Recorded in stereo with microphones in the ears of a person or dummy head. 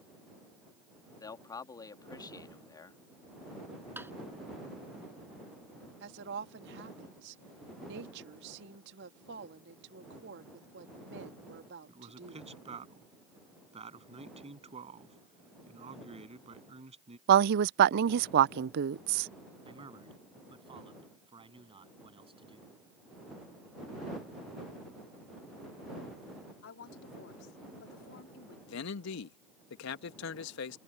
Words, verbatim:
They'll probably appreciate him there. As it often happens, nature seemed to have fallen into accord with what men were about to do. It was a pitched battle, that of nineteen twelve, inaugurated by Ernest Nicholas. While he was buttoning his walking boots, I murmured, but followed, for I knew not what else to do. I wanted a horse, but the form you went. Then indeed, the captive turned his face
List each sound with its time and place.
1.2 s a man speaking: 20° left (ahead or behind)
4.0 s tapping: 15° right (ahead or behind)
6.0 s a woman speaking: 65° right (ahead or behind)
11.9 s a man speaking: 40° right (ahead or behind)
17.3 s a woman speaking: 55° right (ahead or behind)
19.6 s a man speaking: 35° right (ahead or behind)
26.6 s a woman speaking: 80° left
28.7 s a man speaking: 75° left (ahead or behind)